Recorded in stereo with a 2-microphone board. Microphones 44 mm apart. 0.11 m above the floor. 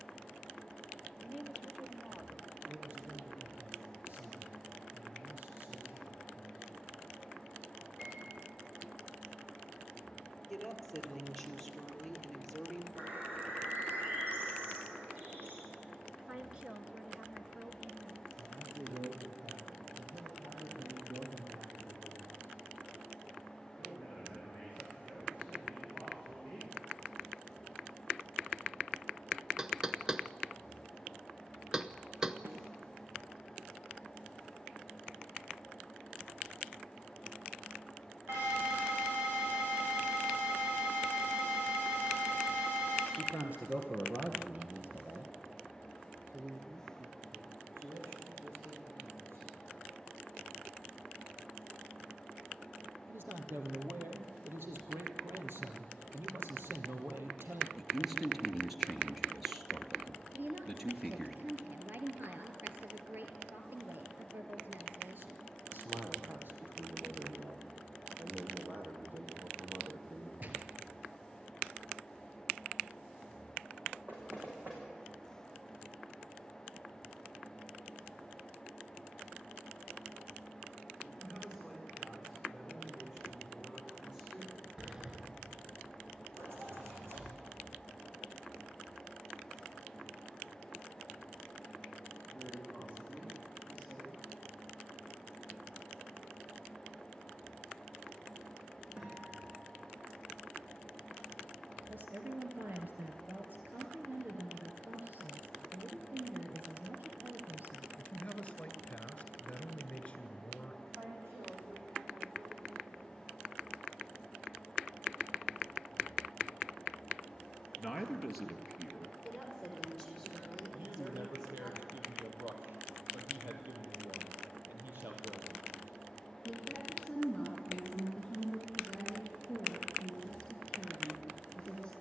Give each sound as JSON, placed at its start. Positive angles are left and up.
{"t": 1.2, "sound": "a woman speaking", "side_deg": -10, "distance_m": 3.0}
{"t": 2.7, "sound": "a man speaking", "side_deg": -40, "distance_m": 4.0}
{"t": 8.0, "sound": "a piano", "side_deg": -15, "distance_m": 9.0}
{"t": 10.5, "sound": "a woman speaking", "side_deg": 5, "distance_m": 2.5}
{"t": 12.9, "sound": "a bird", "side_deg": -50, "distance_m": 6.0}
{"t": 16.2, "sound": "a woman speaking", "side_deg": -20, "distance_m": 1.2}
{"t": 18.4, "sound": "a man speaking", "side_deg": -70, "distance_m": 4.0}
{"t": 23.8, "sound": "a man speaking", "side_deg": -30, "distance_m": 7.5}
{"t": 29.6, "sound": "knocking", "side_deg": -15, "distance_m": 0.8}
{"t": 32.5, "sound": "a snare drum", "side_deg": -55, "distance_m": 3.5}
{"t": 38.3, "sound": "an alarm", "side_deg": -85, "distance_m": 9.5}
{"t": 43.2, "sound": "a man speaking", "side_deg": -35, "distance_m": 2.0}
{"t": 46.3, "sound": "a man speaking", "side_deg": -60, "distance_m": 2.5}
{"t": 47.8, "sound": "a man speaking", "side_deg": -70, "distance_m": 6.5}
{"t": 53.1, "sound": "a man speaking", "side_deg": -60, "distance_m": 3.0}
{"t": 57.8, "sound": "a man speaking", "side_deg": -5, "distance_m": 1.9}
{"t": 60.3, "sound": "a woman speaking", "side_deg": -50, "distance_m": 1.7}
{"t": 65.7, "sound": "a man speaking", "side_deg": -50, "distance_m": 4.0}
{"t": 70.4, "sound": "a gunshot", "side_deg": -45, "distance_m": 1.8}
{"t": 74.1, "sound": "knocking", "side_deg": -40, "distance_m": 6.0}
{"t": 81.0, "sound": "a man speaking", "side_deg": -15, "distance_m": 6.5}
{"t": 84.8, "sound": "a sliding door", "side_deg": -15, "distance_m": 0.8}
{"t": 86.4, "sound": "a zipper", "side_deg": -75, "distance_m": 7.0}
{"t": 92.3, "sound": "a woman speaking", "side_deg": -20, "distance_m": 5.5}
{"t": 99.0, "sound": "a guitar", "side_deg": -20, "distance_m": 7.5}
{"t": 101.9, "sound": "a woman speaking", "side_deg": -45, "distance_m": 2.5}
{"t": 108.0, "sound": "a man speaking", "side_deg": 30, "distance_m": 1.8}
{"t": 110.9, "sound": "a woman speaking", "side_deg": -75, "distance_m": 7.0}
{"t": 117.8, "sound": "a man speaking", "side_deg": -5, "distance_m": 1.6}
{"t": 119.2, "sound": "a woman speaking", "side_deg": 0, "distance_m": 6.0}
{"t": 120.7, "sound": "a man speaking", "side_deg": -50, "distance_m": 3.5}
{"t": 126.5, "sound": "a woman speaking", "side_deg": 15, "distance_m": 5.0}